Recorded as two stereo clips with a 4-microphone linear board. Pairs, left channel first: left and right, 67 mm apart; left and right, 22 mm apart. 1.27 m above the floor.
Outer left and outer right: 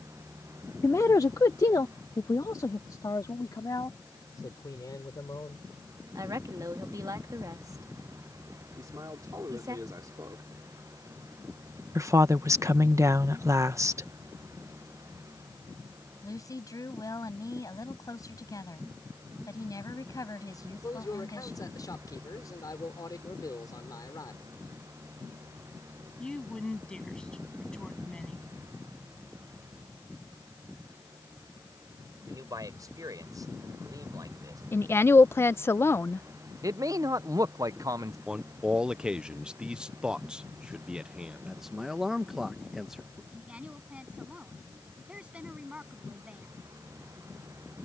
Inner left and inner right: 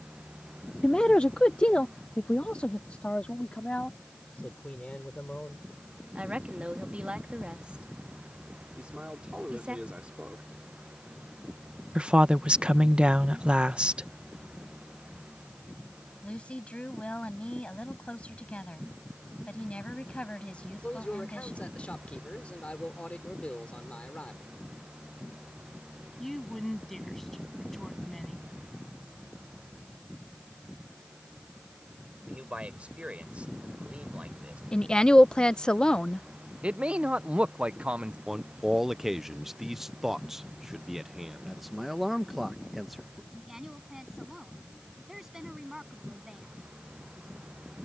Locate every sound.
0.8 s a man speaking: 40° left (ahead or behind); by 5.6 s 80° left
6.2 s a woman speaking: 70° right (ahead or behind)
8.8 s a man speaking: 75° right (ahead or behind)
11.9 s a woman speaking: 55° right (ahead or behind)
16.2 s a woman speaking: 70° left (ahead or behind)
20.8 s a man speaking: 80° left
26.2 s a woman speaking: 15° left (ahead or behind)
32.2 s a man speaking: 75° right (ahead or behind)
34.7 s a woman speaking: 40° left (ahead or behind)
36.6 s a man speaking: 65° right (ahead or behind)
38.3 s a man speaking: 15° right (ahead or behind)
41.5 s a man speaking: 5° right (ahead or behind)
43.3 s a woman speaking: 20° right (ahead or behind)